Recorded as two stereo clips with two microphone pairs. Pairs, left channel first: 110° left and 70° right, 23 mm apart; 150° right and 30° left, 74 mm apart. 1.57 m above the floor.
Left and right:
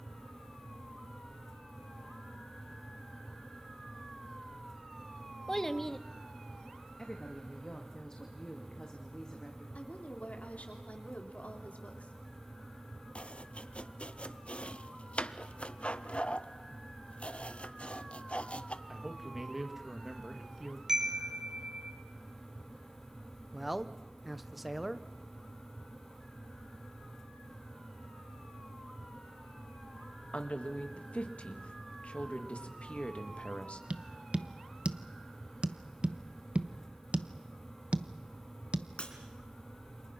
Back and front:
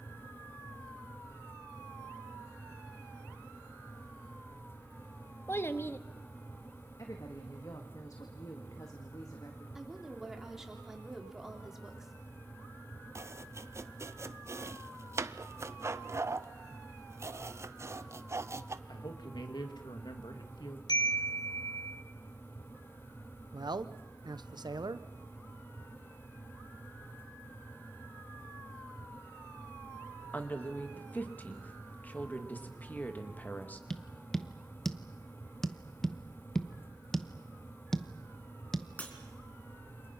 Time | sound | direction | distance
5.5 | a child speaking | 175° left | 1.1 m
7.0 | a woman speaking | 170° left | 1.9 m
9.8 | a woman speaking | 110° left | 3.5 m
13.2 | chopping | 75° left | 0.7 m
18.9 | a man speaking | 150° right | 2 m
20.9 | a chime | 135° right | 4 m
23.5 | a man speaking | 15° left | 1.0 m
30.3 | a woman speaking | 140° left | 2 m
33.9 | tapping | 70° right | 0.9 m
39.0 | breaking glass | 140° left | 3.5 m